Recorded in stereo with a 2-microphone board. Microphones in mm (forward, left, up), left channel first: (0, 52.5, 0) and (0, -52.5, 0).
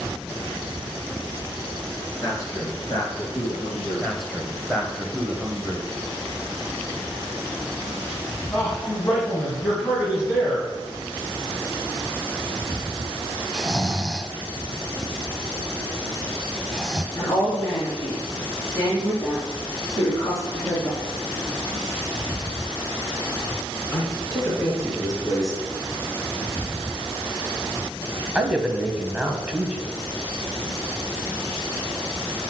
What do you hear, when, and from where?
2.2 s a man speaking: 35° left (ahead or behind), 3.5 m; by 4.1 s 45° left (ahead or behind), 6 m
4.0 s a man speaking: 5° left (ahead or behind), 1.0 m
8.5 s a man speaking: 30° left (ahead or behind), 2.5 m
13.5 s snoring: centre (ahead or behind), 0.6 m
17.1 s a woman speaking: 25° left (ahead or behind), 3 m
23.9 s a man speaking: 30° left (ahead or behind), 3.5 m
28.4 s a man speaking: 10° right (ahead or behind), 1.3 m